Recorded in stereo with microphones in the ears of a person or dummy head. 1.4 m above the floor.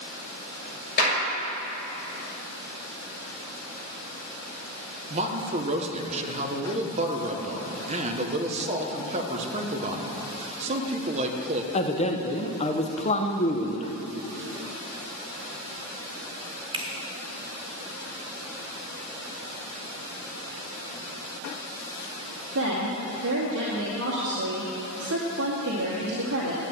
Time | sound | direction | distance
1.0 | a clap | 50° left (ahead or behind) | 6 m
5.1 | a man speaking | 30° right (ahead or behind) | 1.2 m
11.7 | a man speaking | 30° left (ahead or behind) | 1.0 m
16.7 | a finger snap | 20° right (ahead or behind) | 1.3 m
22.6 | a woman speaking | 75° right (ahead or behind) | 2 m